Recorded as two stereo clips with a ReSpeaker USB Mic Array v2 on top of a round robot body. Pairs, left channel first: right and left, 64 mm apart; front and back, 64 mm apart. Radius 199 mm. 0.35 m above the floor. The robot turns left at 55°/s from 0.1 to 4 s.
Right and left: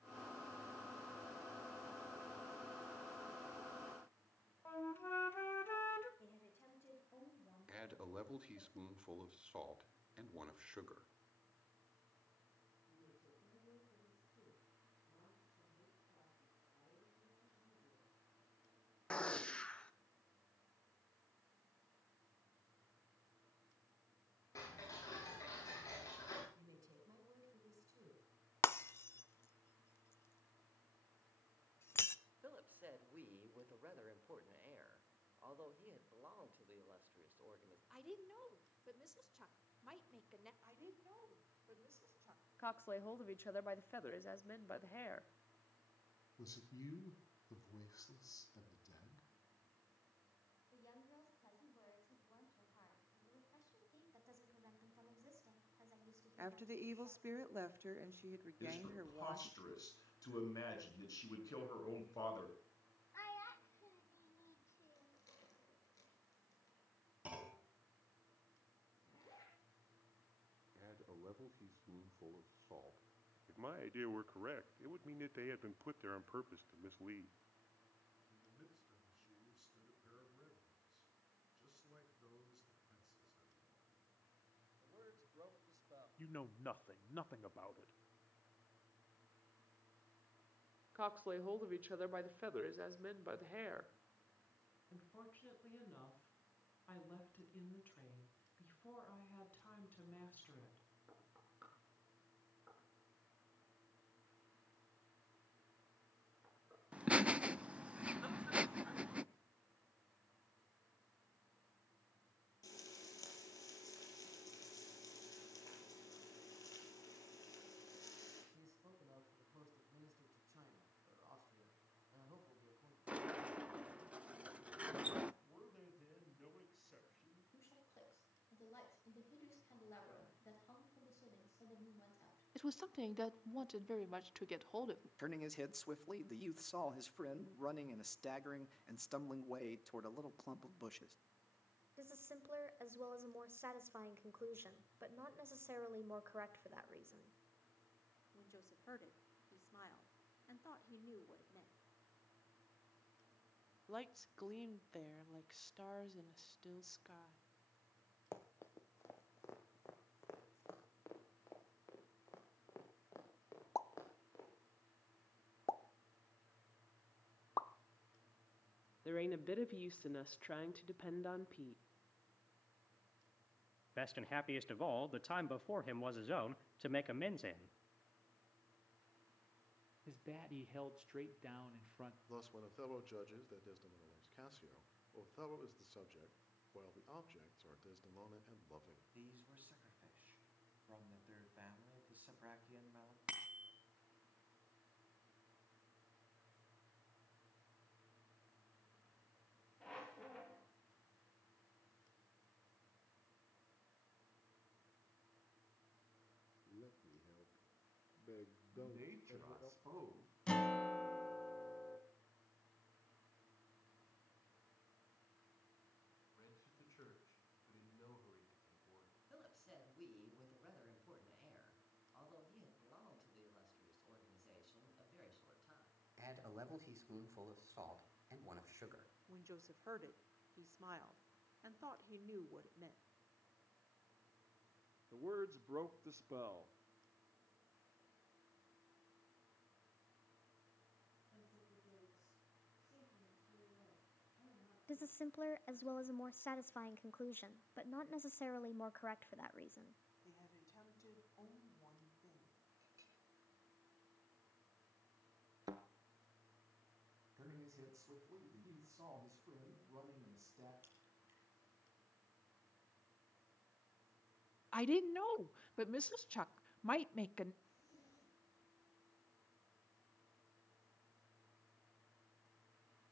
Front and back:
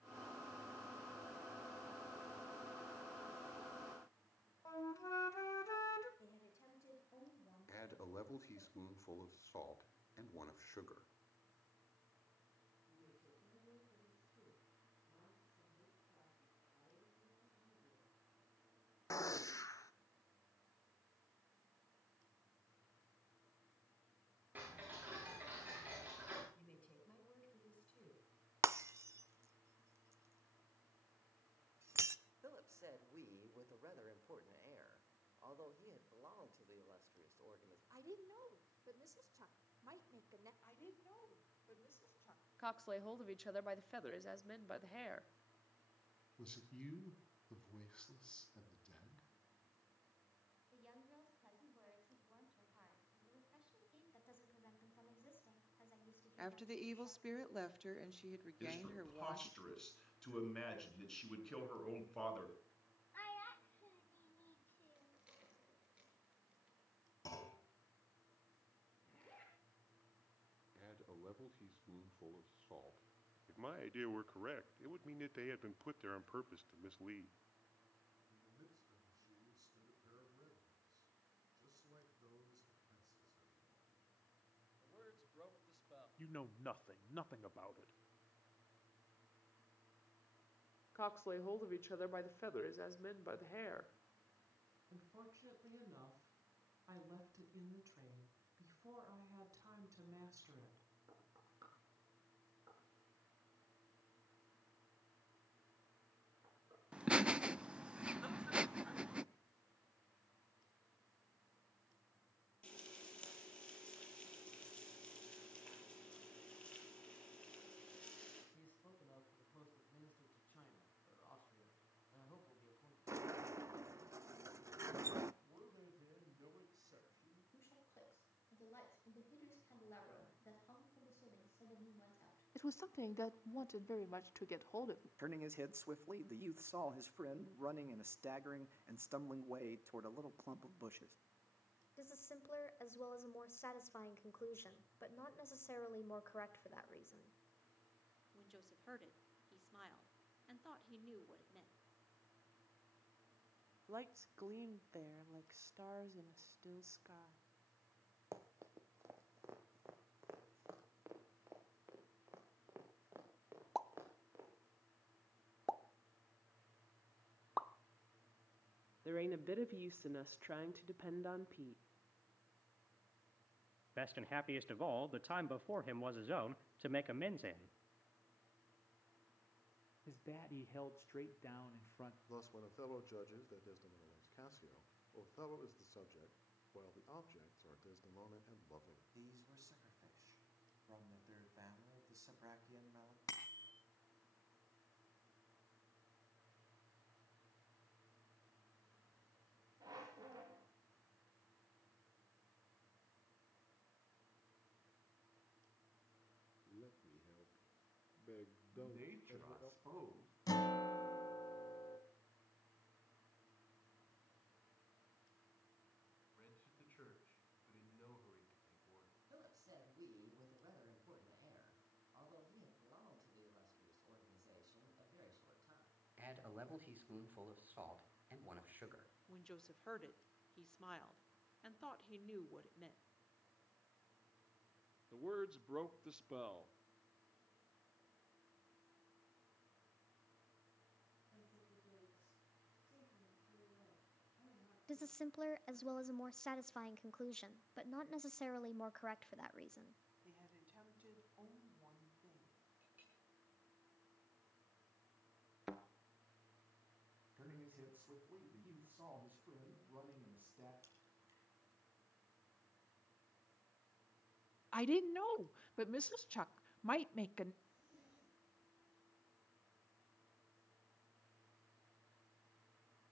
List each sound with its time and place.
4.7 s a flute: 35° right, 1.4 m
6.2 s a woman speaking: 40° right, 9 m
7.7 s a man speaking: 20° left, 2.5 m
12.9 s a woman speaking: 85° right, 9.5 m
19.1 s a gunshot: 20° right, 1.2 m
24.6 s ticking: 120° right, 9 m
26.6 s a woman speaking: 70° left, 7 m
28.6 s breaking glass: 140° right, 0.5 m
32.4 s a woman speaking: 145° left, 2.5 m
37.9 s a woman speaking: 170° left, 2.0 m
40.6 s a woman speaking: 45° left, 3.5 m
42.6 s a woman speaking: 85° right, 1.3 m
46.4 s a man speaking: 75° right, 4 m
50.7 s a woman speaking: 110° right, 5 m
54.1 s a woman speaking: 55° left, 4.5 m
56.4 s a woman speaking: 100° left, 1.5 m
58.6 s a man speaking: 85° right, 6.5 m
63.1 s a child speaking: 55° right, 1.9 m
65.0 s a rattle: 110° right, 6.5 m
67.2 s a clunk: 20° left, 4 m
69.0 s a zipper: 75° right, 7 m
70.8 s a man speaking: 110° left, 1.6 m
73.5 s a man speaking: 110° left, 1.1 m
78.3 s a man speaking: 175° left, 7 m
84.8 s a man speaking: 90° left, 3 m
86.2 s a man speaking: 55° right, 0.9 m
91.0 s a woman speaking: 35° left, 1.6 m
94.9 s a woman speaking: 150° right, 7 m
101.1 s knocking: 160° left, 6.5 m
106.9 s laughter: 130° left, 0.9 m
112.6 s frying: 75° right, 6 m
118.5 s a man speaking: 60° left, 5.5 m
123.1 s a sliding door: 155° left, 0.7 m
125.4 s a man speaking: straight behind, 5 m
127.5 s a woman speaking: 50° right, 9 m
132.6 s a woman speaking: 10° left, 1.1 m
135.2 s a man speaking: 175° right, 1.3 m
142.0 s a woman speaking: 45° left, 2 m
148.3 s a woman speaking: 95° right, 2 m
153.9 s a woman speaking: 175° right, 1.2 m
158.3 s running footsteps: 140° right, 1.0 m; by 164.8 s 130° right, 6 m
163.8 s a pop: 100° right, 1.0 m
169.1 s a woman speaking: 150° right, 1.0 m
174.0 s a man speaking: 160° right, 0.9 m
180.1 s a man speaking: 20° left, 1.3 m
182.3 s a man speaking: 5° right, 1.9 m
189.1 s a man speaking: 150° left, 3.5 m
193.3 s a bicycle bell: 20° left, 3.5 m
199.8 s a squeak: 170° right, 6 m
206.7 s a man speaking: 60° right, 1.5 m
208.7 s a man speaking: 125° left, 4.5 m
210.5 s a guitar: 15° right, 2.0 m
216.4 s a man speaking: 65° right, 5.5 m
219.3 s a woman speaking: straight behind, 6.5 m
226.2 s a man speaking: 120° left, 3.5 m
229.3 s a woman speaking: 75° left, 1.4 m
235.1 s a man speaking: 105° left, 1.1 m
241.3 s a woman speaking: 60° right, 7.5 m
244.9 s a woman speaking: 75° right, 1.0 m
250.2 s a woman speaking: 115° right, 4 m
252.8 s a clink: 120° left, 5.5 m
255.7 s a thud: 95° left, 0.5 m
257.4 s a man speaking: 120° left, 4 m
260.8 s a crack: 140° left, 6.5 m
264.7 s a woman speaking: 45° right, 0.9 m
267.6 s a zipper: 105° right, 8 m